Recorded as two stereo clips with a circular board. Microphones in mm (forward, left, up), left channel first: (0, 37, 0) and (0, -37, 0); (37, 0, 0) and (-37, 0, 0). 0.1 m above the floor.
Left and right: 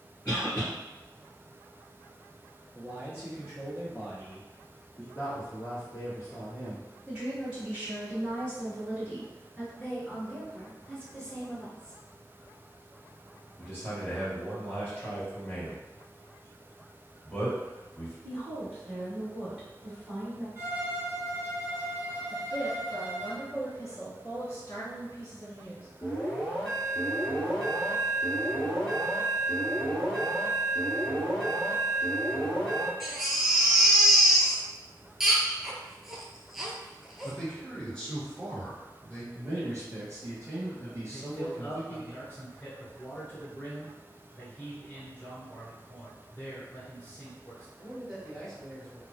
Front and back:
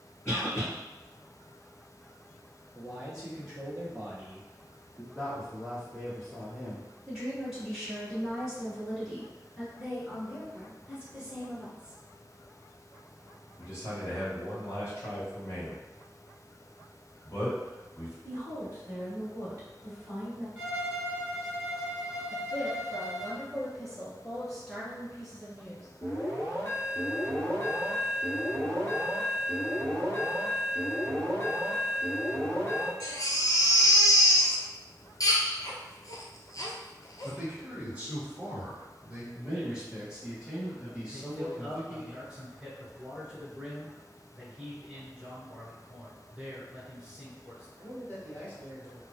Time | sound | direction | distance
0.2 | a cough | 35° left | 1.9 m
2.7 | a man speaking | 110° right | 1.1 m
5.1 | a woman speaking | 55° left | 1.4 m
7.1 | a woman speaking | 100° right | 1.4 m
9.8 | a woman speaking | 130° left | 1.1 m
13.6 | a man speaking | 35° left | 1.8 m
18.2 | a woman speaking | 150° right | 1.6 m
20.6 | a violin | 105° right | 1.4 m
22.3 | a woman speaking | 85° left | 1.5 m
26.0 | an alarm | 25° left | 1.8 m
33.0 | a baby crying | 5° right | 0.6 m
37.2 | a man speaking | 145° left | 1.1 m
39.4 | a man speaking | 110° right | 1.6 m
41.1 | a man speaking | 120° left | 1.1 m
47.8 | a man speaking | 175° right | 1.9 m